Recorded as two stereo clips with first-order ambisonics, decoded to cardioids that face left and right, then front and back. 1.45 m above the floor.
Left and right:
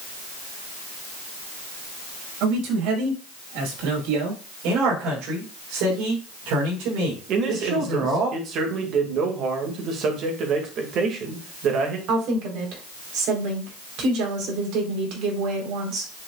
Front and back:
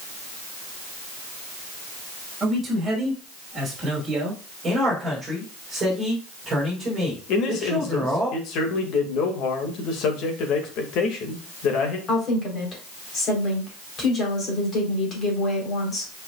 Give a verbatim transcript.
Are we too heavy? Asked Pinocchio. In our country, said he, turning to me. In this instance, all... it certainly did no harm to the subject of expectation that I had... I'll think of it, said Link, too jealous of his dignity to give way at once.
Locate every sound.
2.4 s a man speaking: 95° right, 5.5 m
4.6 s a man speaking: 105° right, 6.5 m
7.3 s a man speaking: 40° right, 2 m
12.1 s a woman speaking: 60° right, 4 m